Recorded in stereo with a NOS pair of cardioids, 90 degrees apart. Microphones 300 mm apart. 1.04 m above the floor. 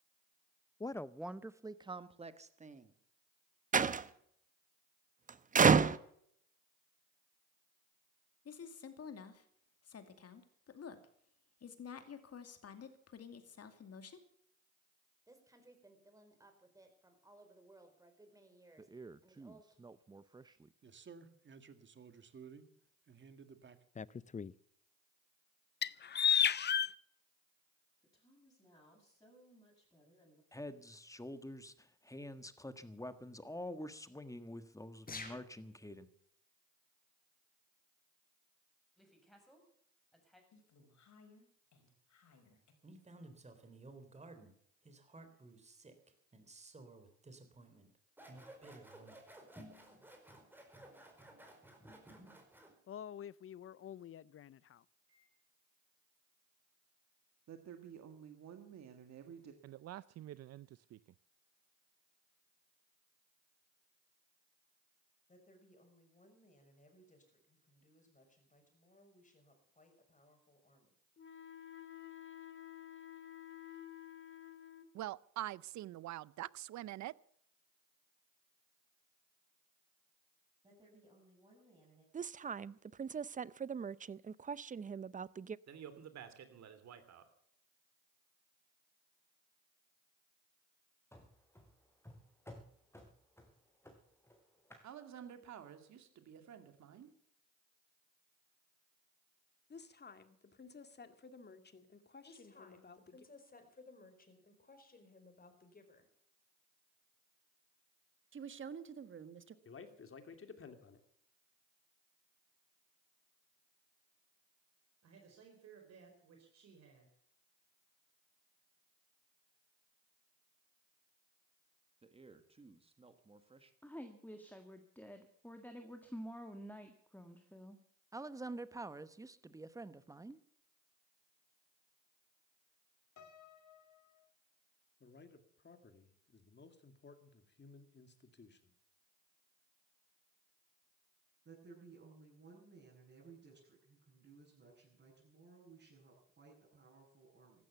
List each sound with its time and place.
0.8 s a woman speaking: 15° left, 0.6 m; by 3.0 s 25° right, 1.7 m
3.7 s a door slam: 25° right, 0.8 m
8.4 s a woman speaking: 55° left, 2.5 m
15.3 s a woman speaking: 10° right, 4.5 m
18.8 s a man speaking: 15° right, 0.6 m
20.8 s a man speaking: 40° right, 2.0 m
23.9 s a man speaking: 25° left, 0.5 m
25.8 s a bird: 35° left, 0.5 m
28.0 s a woman speaking: 10° left, 8 m
30.5 s a man speaking: 10° left, 1.5 m
35.1 s a gunshot: 30° left, 3 m
39.0 s a woman speaking: straight ahead, 7 m
40.5 s a woman speaking: 70° left, 5 m
42.8 s a man speaking: 25° right, 3.5 m
48.2 s scissors: 5° right, 4.5 m
52.9 s a man speaking: 45° left, 0.5 m
55.1 s a microwave: 65° right, 9.5 m
57.5 s a woman speaking: 65° right, 1.6 m
59.6 s a man speaking: 55° right, 0.5 m
65.3 s a woman speaking: 25° left, 6 m
71.2 s a flute: 40° left, 1.5 m
75.0 s a woman speaking: 70° right, 0.6 m
80.6 s a woman speaking: 15° right, 6 m
82.1 s a woman speaking: 25° right, 0.6 m
85.7 s a man speaking: 65° right, 3 m
91.1 s running footsteps: 10° left, 4 m
94.8 s a woman speaking: 65° right, 2.5 m
99.7 s a woman speaking: 35° left, 2 m
102.2 s a woman speaking: 30° left, 4.5 m
108.3 s a woman speaking: 40° right, 1.5 m
109.7 s a man speaking: 45° left, 2.5 m
115.0 s a man speaking: 60° right, 4.5 m
122.0 s a man speaking: 20° right, 1.7 m
123.8 s a woman speaking: 5° left, 1.8 m
128.1 s a woman speaking: 10° right, 1.0 m
133.2 s a piano: 65° left, 2 m
135.0 s a man speaking: 35° left, 2.5 m
141.4 s a woman speaking: 35° right, 8 m